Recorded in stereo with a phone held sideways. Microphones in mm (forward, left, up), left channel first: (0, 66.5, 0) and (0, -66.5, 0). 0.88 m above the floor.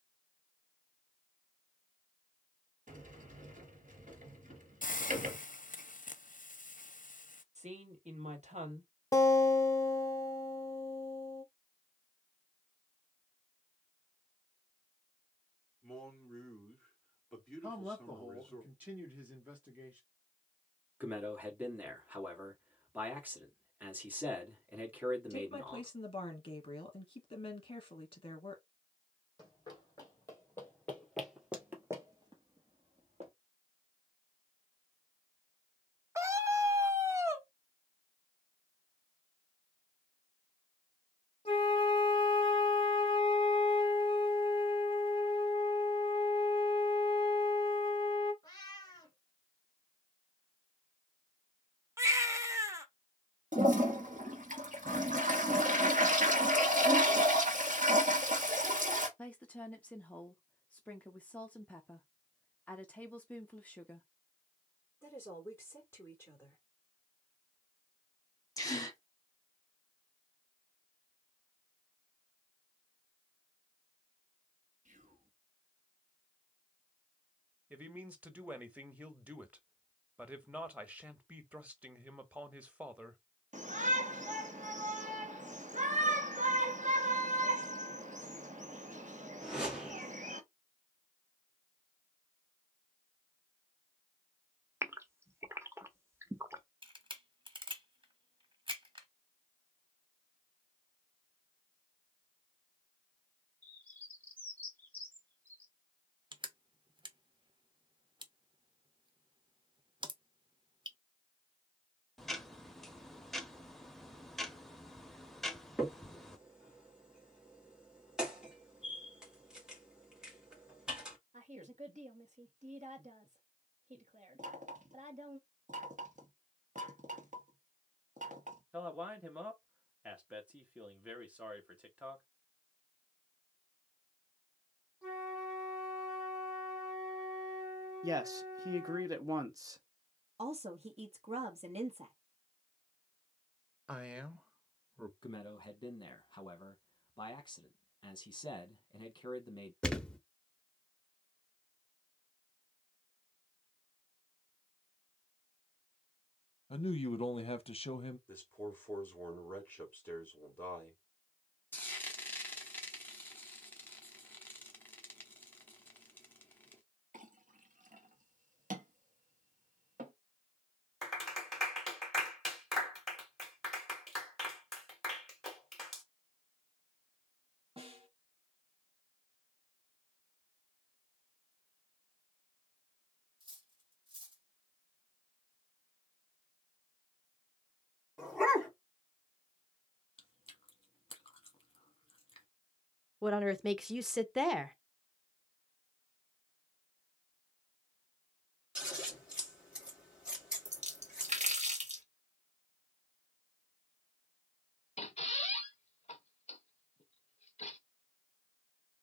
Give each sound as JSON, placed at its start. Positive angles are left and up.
{"t": 2.9, "sound": "a sliding door", "side_deg": -70, "distance_m": 1.8}
{"t": 4.8, "sound": "a hiss", "side_deg": 80, "distance_m": 0.5}
{"t": 7.5, "sound": "a woman speaking", "side_deg": -60, "distance_m": 1.7}
{"t": 9.1, "sound": "a guitar", "side_deg": 25, "distance_m": 0.8}
{"t": 15.8, "sound": "a man speaking", "side_deg": 5, "distance_m": 2.0}
{"t": 17.6, "sound": "a man speaking", "side_deg": -10, "distance_m": 1.4}
{"t": 21.0, "sound": "a man speaking", "side_deg": -15, "distance_m": 1.9}
{"t": 25.3, "sound": "a woman speaking", "side_deg": 40, "distance_m": 1.8}
{"t": 29.4, "sound": "running footsteps", "side_deg": 35, "distance_m": 2.5}
{"t": 36.1, "sound": "a scream", "side_deg": -20, "distance_m": 0.9}
{"t": 41.5, "sound": "a flute", "side_deg": 40, "distance_m": 1.0}
{"t": 48.4, "sound": "a cat meowing", "side_deg": 30, "distance_m": 1.6}
{"t": 52.0, "sound": "a baby crying", "side_deg": -20, "distance_m": 0.9}
{"t": 53.5, "sound": "a toilet flushing", "side_deg": -75, "distance_m": 1.4}
{"t": 59.2, "sound": "a woman speaking", "side_deg": 10, "distance_m": 0.6}
{"t": 65.0, "sound": "a woman speaking", "side_deg": 15, "distance_m": 2.0}
{"t": 68.6, "sound": "a gasp", "side_deg": 25, "distance_m": 1.2}
{"t": 74.8, "sound": "whispering", "side_deg": -70, "distance_m": 1.3}
{"t": 77.7, "sound": "a man speaking", "side_deg": -10, "distance_m": 0.9}
{"t": 83.5, "sound": "a shout", "side_deg": -65, "distance_m": 1.2}
{"t": 89.4, "sound": "a whoosh", "side_deg": -5, "distance_m": 2.0}
{"t": 94.8, "sound": "a gasp", "side_deg": -20, "distance_m": 0.6}
{"t": 96.8, "sound": "a camera shutter", "side_deg": -40, "distance_m": 1.1}
{"t": 103.6, "sound": "a bird", "side_deg": 10, "distance_m": 2.5}
{"t": 106.3, "sound": "crushing", "side_deg": -35, "distance_m": 0.7}
{"t": 112.2, "sound": "ticking", "side_deg": 0, "distance_m": 0.8}
{"t": 115.8, "sound": "a crack", "side_deg": -5, "distance_m": 1.9}
{"t": 121.3, "sound": "a woman speaking", "side_deg": -65, "distance_m": 1.4}
{"t": 124.4, "sound": "knocking", "side_deg": -70, "distance_m": 1.0}
{"t": 128.7, "sound": "a man speaking", "side_deg": -10, "distance_m": 1.3}
{"t": 135.0, "sound": "a flute", "side_deg": -5, "distance_m": 2.5}
{"t": 138.0, "sound": "a man speaking", "side_deg": -25, "distance_m": 0.9}
{"t": 140.4, "sound": "a woman speaking", "side_deg": -55, "distance_m": 0.9}
{"t": 143.9, "sound": "a man speaking", "side_deg": -10, "distance_m": 0.7}
{"t": 145.2, "sound": "a man speaking", "side_deg": 35, "distance_m": 0.9}
{"t": 149.8, "sound": "a thud", "side_deg": 5, "distance_m": 0.5}
{"t": 156.7, "sound": "a man speaking", "side_deg": 45, "distance_m": 0.7}
{"t": 158.3, "sound": "a man speaking", "side_deg": 15, "distance_m": 2.0}
{"t": 161.7, "sound": "frying", "side_deg": 15, "distance_m": 1.0}
{"t": 167.1, "sound": "a clink", "side_deg": -75, "distance_m": 0.8}
{"t": 171.0, "sound": "a clap", "side_deg": 0, "distance_m": 2.5}
{"t": 177.8, "sound": "a snare drum", "side_deg": -45, "distance_m": 1.5}
{"t": 183.4, "sound": "cutlery clinking", "side_deg": -35, "distance_m": 1.3}
{"t": 188.2, "sound": "a dog barking", "side_deg": -5, "distance_m": 2.0}
{"t": 190.2, "sound": "chewing", "side_deg": 40, "distance_m": 1.3}
{"t": 193.2, "sound": "a woman speaking", "side_deg": -5, "distance_m": 0.6}
{"t": 198.8, "sound": "scissors", "side_deg": -5, "distance_m": 2.0}
{"t": 200.7, "sound": "a splash", "side_deg": -60, "distance_m": 1.2}
{"t": 205.0, "sound": "a squeak", "side_deg": 50, "distance_m": 0.6}